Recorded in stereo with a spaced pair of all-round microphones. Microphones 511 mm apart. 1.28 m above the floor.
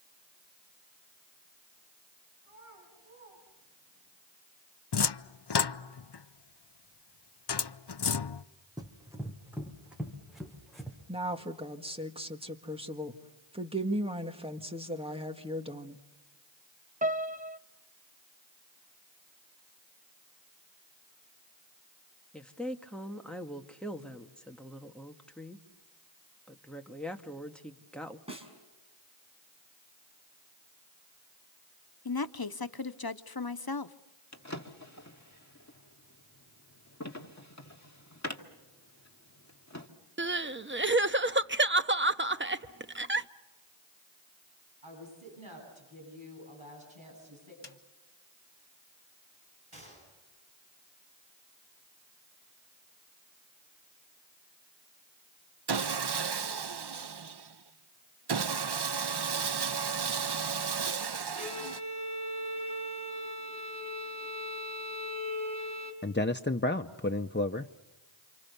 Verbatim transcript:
Now, for God's sake, said Sir Percival, forgive me mine offences that I have here done. If they come, I will kill them, said the little oak tree. But directly afterwards, he got one. In that case, I could have judged for myself. I was sitting up to give you a last chance to signal. And Denniston Brown put in Clover.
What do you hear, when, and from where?
2.4 s a child speaking: 80° right, 7.5 m
4.9 s a cupboard door: 55° left (ahead or behind), 0.6 m
8.8 s running footsteps: 5° right (ahead or behind), 3.5 m; by 11.0 s centre (ahead or behind), 5.5 m
11.1 s a woman speaking: 10° right (ahead or behind), 1.7 m
17.0 s a piano: 15° right (ahead or behind), 0.5 m
22.3 s a woman speaking: centre (ahead or behind), 1.5 m
28.3 s a snare drum: 10° right (ahead or behind), 5.5 m
32.0 s a woman speaking: 45° left (ahead or behind), 0.9 m
34.3 s a drawer: 30° left (ahead or behind), 2.0 m
40.2 s crying: 25° right (ahead or behind), 0.7 m
44.8 s a woman speaking: 65° right (ahead or behind), 9.5 m
47.6 s a snare drum: 55° left (ahead or behind), 1.8 m
49.7 s a gunshot: 70° right (ahead or behind), 10 m
55.7 s sawing: 50° right (ahead or behind), 0.6 m
61.4 s a violin: 10° left (ahead or behind), 4.5 m
66.0 s a man speaking: 20° left (ahead or behind), 0.6 m